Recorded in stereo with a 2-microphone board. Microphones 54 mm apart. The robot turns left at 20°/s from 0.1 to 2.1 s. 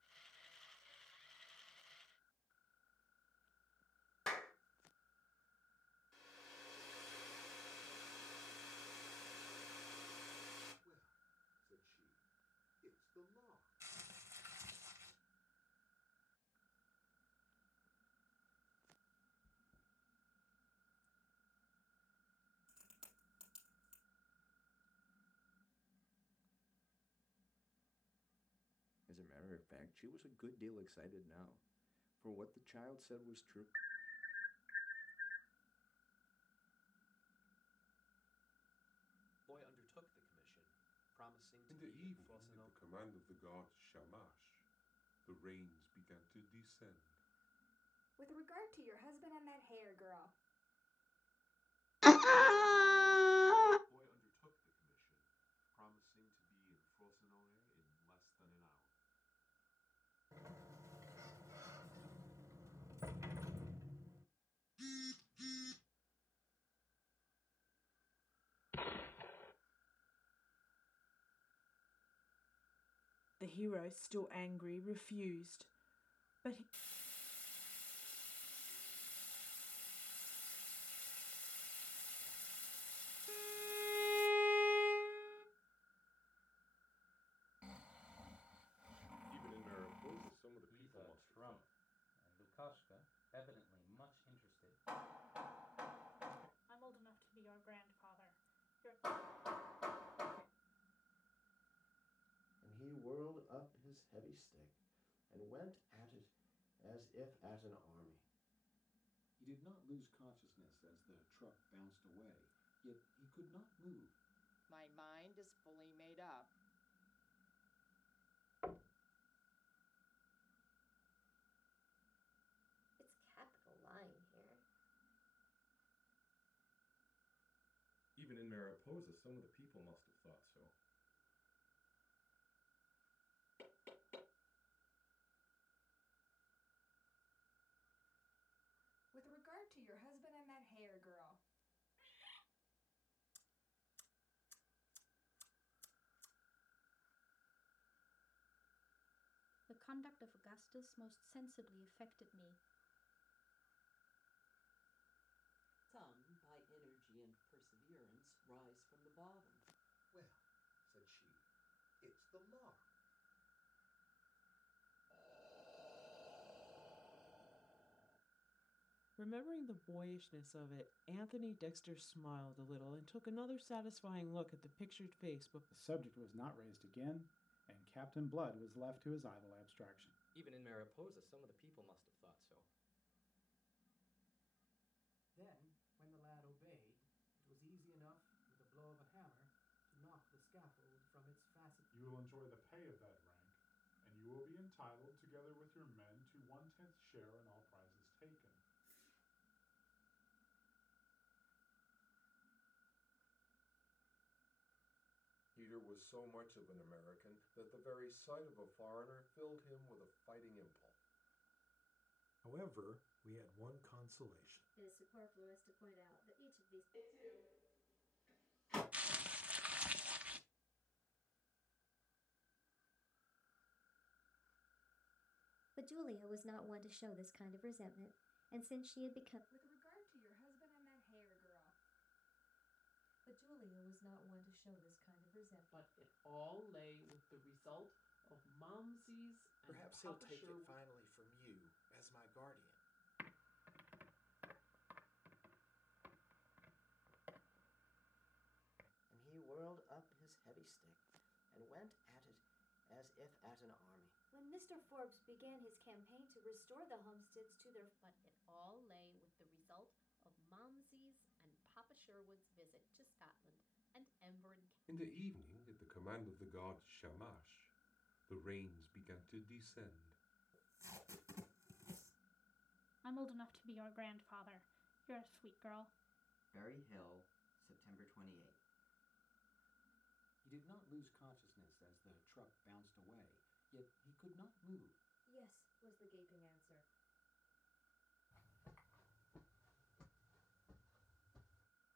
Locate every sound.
4.3 s a clap: 10° left (ahead or behind), 1.7 m
6.1 s a hair dryer: 5° left (ahead or behind), 2.5 m
10.8 s a man speaking: 30° right (ahead or behind), 4 m
13.8 s crumpling: 60° right (ahead or behind), 2 m
19.4 s chewing: 50° left (ahead or behind), 3 m
22.7 s a crack: 15° right (ahead or behind), 4.5 m
29.1 s a man speaking: 5° right (ahead or behind), 0.7 m
33.7 s an alarm: 40° right (ahead or behind), 1.6 m
39.5 s a man speaking: centre (ahead or behind), 1.8 m
41.7 s a man speaking: 5° left (ahead or behind), 2 m
48.2 s a woman speaking: 50° right (ahead or behind), 1.3 m
52.0 s a scream: centre (ahead or behind), 0.6 m
53.9 s a man speaking: 35° left (ahead or behind), 4.5 m
60.3 s a sliding door: 75° right (ahead or behind), 1.1 m
64.8 s a phone buzzing: 5° right (ahead or behind), 4 m
68.7 s a gunshot: 40° left (ahead or behind), 0.5 m
73.4 s a woman speaking: 15° left (ahead or behind), 0.7 m
76.7 s frying: 25° left (ahead or behind), 1.2 m
83.3 s a violin: 30° right (ahead or behind), 0.7 m
87.6 s snoring: 15° right (ahead or behind), 0.7 m
89.3 s a man speaking: 30° left (ahead or behind), 1.2 m
90.7 s a man speaking: 40° left (ahead or behind), 2.0 m
94.9 s hammering: 20° right (ahead or behind), 2 m
96.7 s a woman speaking: 40° left (ahead or behind), 1.9 m
99.0 s hammering: 10° left (ahead or behind), 5.5 m
102.6 s a man speaking: 10° right (ahead or behind), 1.8 m
109.4 s a man speaking: centre (ahead or behind), 5 m
114.7 s a woman speaking: 5° left (ahead or behind), 0.7 m
118.6 s knocking: 35° right (ahead or behind), 1.1 m
123.0 s a woman speaking: 40° right (ahead or behind), 2.0 m
128.2 s a man speaking: 45° left (ahead or behind), 3.5 m
133.6 s knocking: 35° left (ahead or behind), 7 m
139.1 s a woman speaking: 5° left (ahead or behind), 3.5 m
142.0 s a bird: 45° left (ahead or behind), 4 m
143.3 s ticking: 40° left (ahead or behind), 1.1 m
149.7 s a woman speaking: 10° left (ahead or behind), 1.0 m
155.9 s a woman speaking: centre (ahead or behind), 1.7 m
160.1 s a man speaking: 25° right (ahead or behind), 3 m
165.1 s breathing: 10° right (ahead or behind), 1.4 m
169.2 s a woman speaking: 5° left (ahead or behind), 0.6 m
175.7 s a man speaking: centre (ahead or behind), 0.7 m
180.3 s a man speaking: 10° right (ahead or behind), 1.3 m
185.3 s a man speaking: 35° right (ahead or behind), 3 m
191.9 s a man speaking: 10° left (ahead or behind), 2.5 m
198.8 s a whoosh: 20° left (ahead or behind), 4.5 m
205.6 s a man speaking: 35° left (ahead or behind), 2.5 m
212.4 s a man speaking: 55° right (ahead or behind), 1.2 m
214.8 s a woman speaking: 40° left (ahead or behind), 5 m
216.9 s a door slam: 15° left (ahead or behind), 3.5 m
218.9 s crumpling: 25° right (ahead or behind), 0.6 m
225.8 s a woman speaking: 15° right (ahead or behind), 0.8 m
229.5 s a woman speaking: 30° left (ahead or behind), 7 m
233.3 s a woman speaking: 35° left (ahead or behind), 4 m
235.7 s a woman speaking: 15° left (ahead or behind), 2.0 m
239.7 s a man speaking: 45° left (ahead or behind), 1.3 m
243.2 s typing on a keyboard: 35° right (ahead or behind), 0.9 m
249.1 s a man speaking: centre (ahead or behind), 1.4 m
254.3 s a woman speaking: 40° right (ahead or behind), 2.0 m
258.0 s a woman speaking: 25° right (ahead or behind), 0.9 m
264.9 s a man speaking: 20° left (ahead or behind), 1.2 m
270.5 s tape being pulled: 70° right (ahead or behind), 2 m
273.0 s a woman speaking: 10° right (ahead or behind), 0.6 m
276.5 s a man speaking: 35° left (ahead or behind), 4 m
280.4 s a man speaking: 40° left (ahead or behind), 1.6 m
285.3 s a woman speaking: 25° left (ahead or behind), 6.5 m
288.3 s footsteps: 40° left (ahead or behind), 3 m; by 291.6 s 10° left (ahead or behind), 7.5 m